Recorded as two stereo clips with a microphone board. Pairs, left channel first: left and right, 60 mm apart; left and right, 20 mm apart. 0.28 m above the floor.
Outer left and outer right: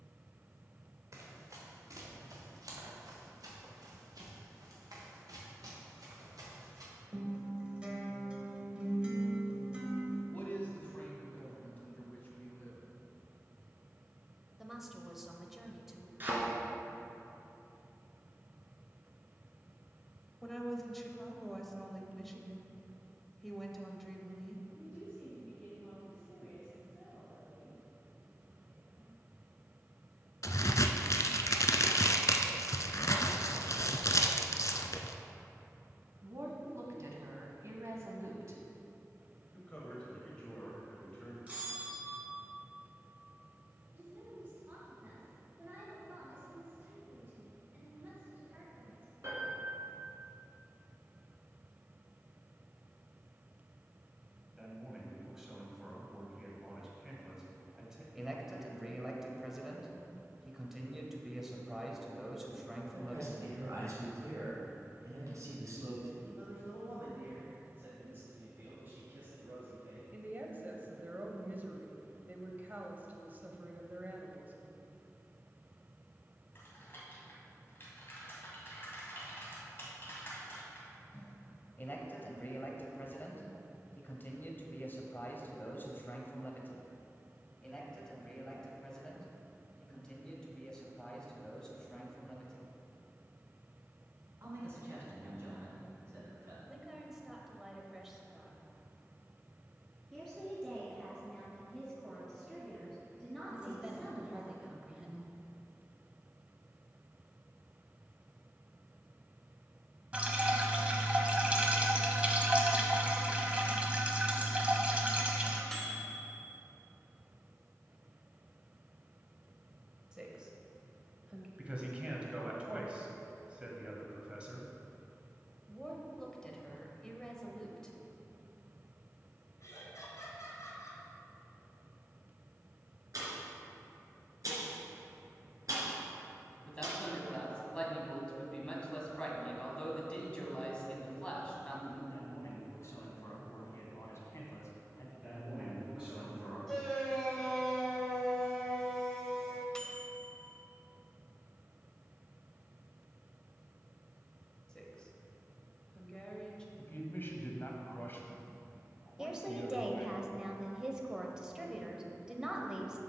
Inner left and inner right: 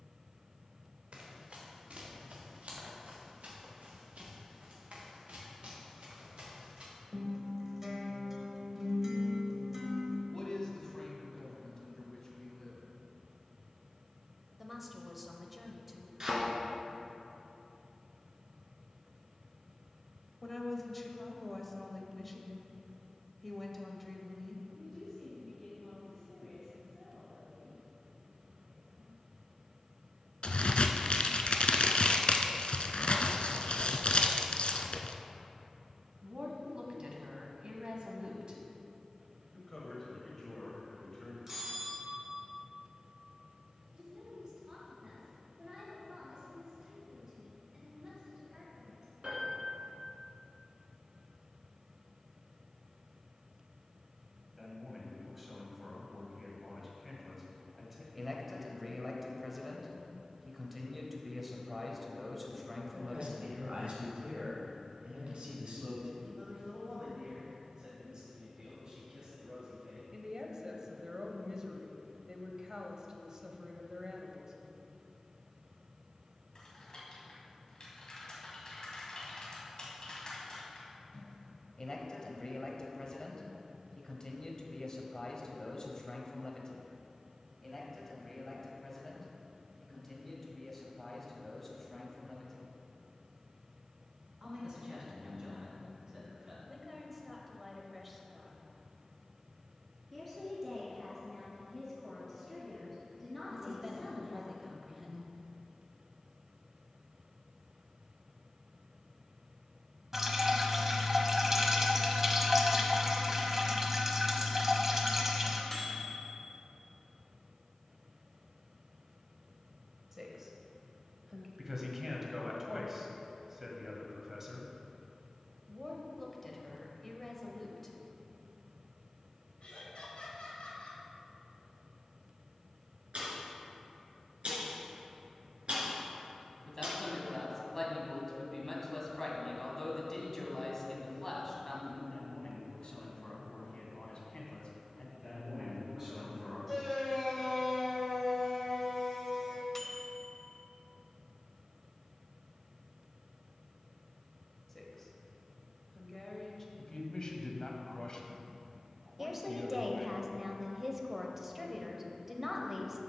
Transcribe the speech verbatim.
What is the frame of government under which we live? The master was on the journey to... When I was in Chicago, I saw Lake Michigan. He went on dreamily. You do seem to be getting awfully serious yourself, Ellie. Warden looked at her, irresolute. Two cupboards in every drawer. I can turn them. It is no use talking thus, when I have thought I see this typewritten, and I must depart from it. That morning, the bookselling firm where he had bought his pamphlets had taken... Elected and re-elected president, he continued to be a surprise to those who shrank from living. Press made her eyes see clearer, and I could see the slow thinking of their little woman, dear, said Missus Newfield as she kissed the rosy face. In the excess of their own misery, they were callous to the suffering of their animals. Elected and re-elected president, he continued to be a surprise to those who shrank from levity. Elected and re-elected president, he continued to be a surprise to those who shrank from levity. I'll make a suggestion, young gentlemen, said the professor. Wickhorn stopped to light a fresh cigar. Scarcely a day passed now that his corps of distributors did not see some could hardly comprehend. Six. Because he can't go at twice, said the other professor. Warden looked at her, irresolute. Without thunderclaps, lightning bolts would be much less frightening, although the danger lies in the flash, not the moon. That morning, the bookselling firm where he had bought his pamphlets had... That morning, the bookselling firm... Six. Hungarian... The admission did not crush them. Scarcely a day passed now that his corps of distributors did not leave...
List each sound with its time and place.
1.1 s running footsteps: 60° right (ahead or behind), 3 m; by 6.9 s 65° right (ahead or behind), 4.5 m
7.1 s a guitar: 20° right (ahead or behind), 1.2 m
10.3 s a man speaking: 30° left (ahead or behind), 1.9 m
14.6 s a woman speaking: 5° right (ahead or behind), 0.9 m
16.2 s a thud: 35° right (ahead or behind), 1.6 m
20.4 s a woman speaking: 5° left (ahead or behind), 0.9 m
24.7 s a woman speaking: 20° left (ahead or behind), 2 m
30.4 s a crack: 65° left (ahead or behind), 0.6 m
36.2 s a woman speaking: 50° right (ahead or behind), 1.5 m
39.5 s a man speaking: 20° left (ahead or behind), 1.6 m
41.5 s a bell: 25° right (ahead or behind), 2.5 m
43.9 s a woman speaking: 30° right (ahead or behind), 2.5 m
49.2 s a piano: 50° right (ahead or behind), 2.5 m
54.6 s a man speaking: 5° right (ahead or behind), 1.9 m
58.1 s a man speaking: 5° right (ahead or behind), 1.2 m
62.9 s a man speaking: 60° right (ahead or behind), 2.5 m
66.2 s a man speaking: 35° right (ahead or behind), 1.5 m
70.1 s a woman speaking: 30° right (ahead or behind), 1.0 m
76.5 s typing on a keyboard: 35° left (ahead or behind), 2 m
81.8 s a man speaking: 35° left (ahead or behind), 1.2 m
87.6 s a man speaking: 10° left (ahead or behind), 1.8 m
94.4 s a man speaking: 45° right (ahead or behind), 3 m
96.7 s a woman speaking: 5° right (ahead or behind), 1.2 m
100.1 s a woman speaking: 10° right (ahead or behind), 2.5 m
103.5 s a woman speaking: 15° right (ahead or behind), 1.3 m
110.1 s dripping: 20° right (ahead or behind), 1.1 m
115.7 s a microwave: 5° left (ahead or behind), 2 m
120.1 s a woman speaking: 15° right (ahead or behind), 0.9 m
121.6 s a man speaking: 20° right (ahead or behind), 1.6 m
125.7 s a woman speaking: 10° left (ahead or behind), 1.2 m
129.6 s laughter: 55° left (ahead or behind), 1.9 m
133.1 s a pop: 65° right (ahead or behind), 3 m
136.7 s a man speaking: 15° left (ahead or behind), 1.8 m
142.1 s a man speaking: 50° left (ahead or behind), 1.9 m
145.2 s a man speaking: 5° right (ahead or behind), 3 m
146.7 s a shout: 5° left (ahead or behind), 1.1 m
149.8 s a microwave: 15° left (ahead or behind), 0.7 m
154.7 s a woman speaking: 15° left (ahead or behind), 1.2 m
156.8 s a man speaking: 40° left (ahead or behind), 1.3 m
159.2 s a woman speaking: 10° right (ahead or behind), 0.9 m